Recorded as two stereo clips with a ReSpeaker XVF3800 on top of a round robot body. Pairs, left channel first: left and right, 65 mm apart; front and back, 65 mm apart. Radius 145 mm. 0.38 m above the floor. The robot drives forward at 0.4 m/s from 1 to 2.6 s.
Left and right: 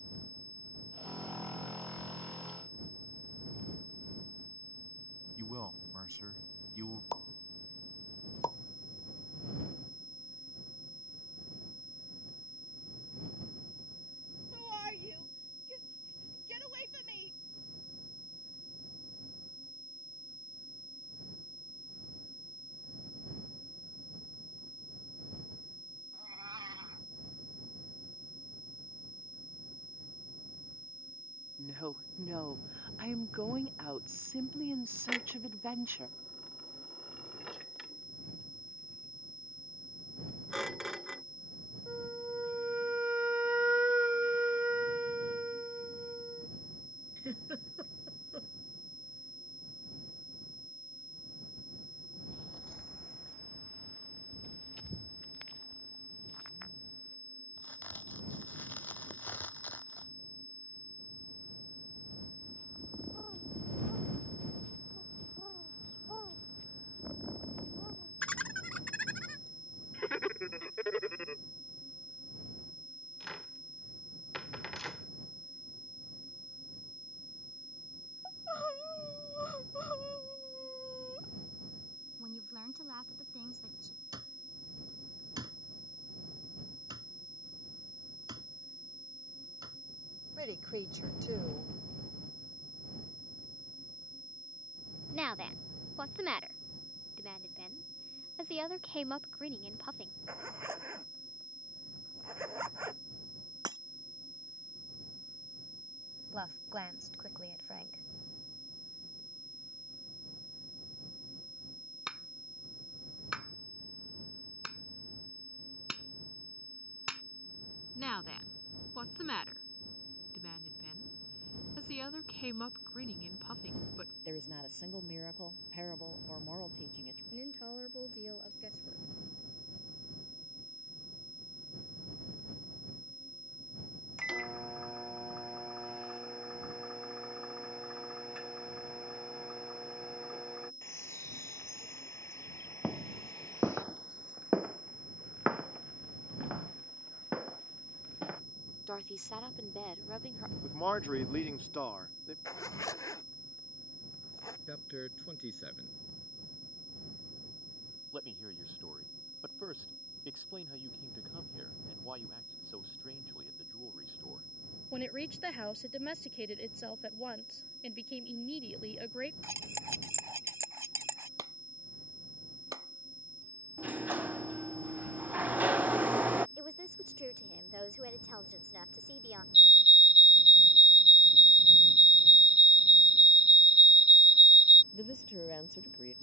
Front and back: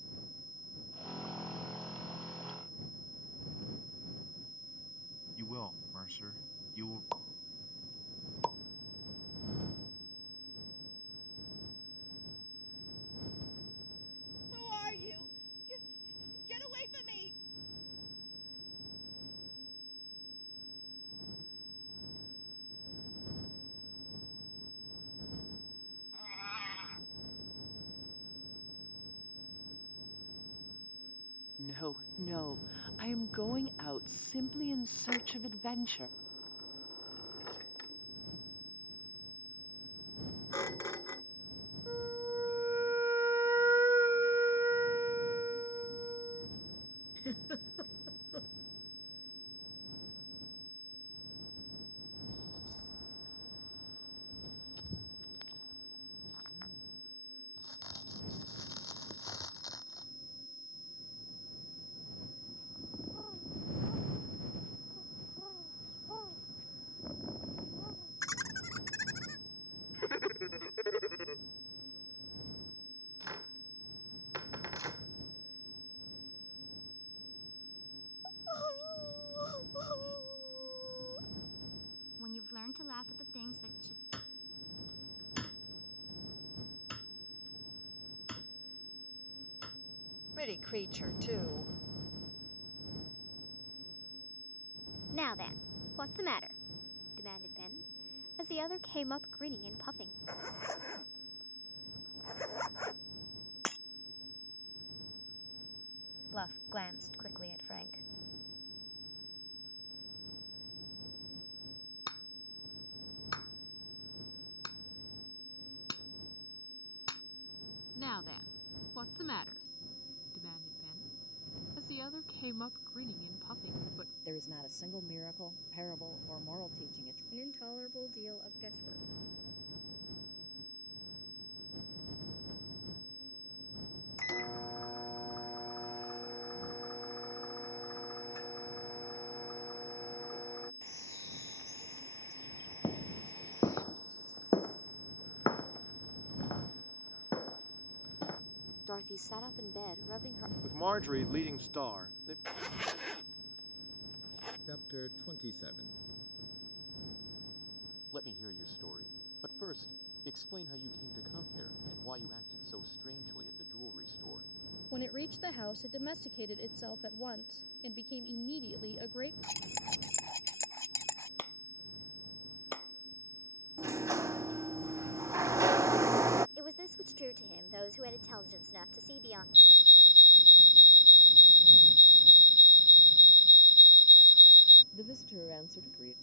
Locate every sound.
5.4 s a man speaking: 55° right
7.1 s a pop: 85° left
14.5 s a shout: 45° right
26.1 s a cat meowing: 75° right
31.6 s a woman speaking: 55° right
35.1 s a clunk: 5° right
41.9 s a flute: 150° right
47.2 s a giggle: 45° right
52.3 s footsteps: 25° left; by 57.1 s 5° left
57.6 s a crack: 30° left
62.4 s a bird: straight ahead
68.2 s laughter: 25° left
73.2 s a cupboard door: 175° left
78.2 s crying: 20° left
82.2 s a woman speaking: 65° right
84.1 s an alarm clock: 75° right
90.4 s a woman speaking: 85° right
95.1 s a woman speaking: 30° right
100.3 s a zipper: 40° right
103.7 s breaking glass: 85° right
106.3 s a woman speaking: 55° right
112.1 s a clap: 10° right
118.0 s a woman speaking: 15° left
124.2 s a woman speaking: 35° right
127.3 s a woman speaking: 50° right
134.2 s a microwave: 15° right
140.8 s a bird: 40° left
142.8 s footsteps: 10° left; by 148.4 s 25° right
148.9 s a woman speaking: 10° right
150.6 s a man speaking: 135° left
152.4 s a zipper: 85° left
154.7 s a man speaking: straight ahead
158.1 s a man speaking: 30° right
164.9 s a woman speaking: 10° left
169.4 s cutlery clinking: 40° right
171.4 s a clap: 55° right
173.8 s a sliding door: 150° right
176.6 s a woman speaking: 135° right
179.5 s a fire alarm: 145° right
184.9 s a woman speaking: 40° left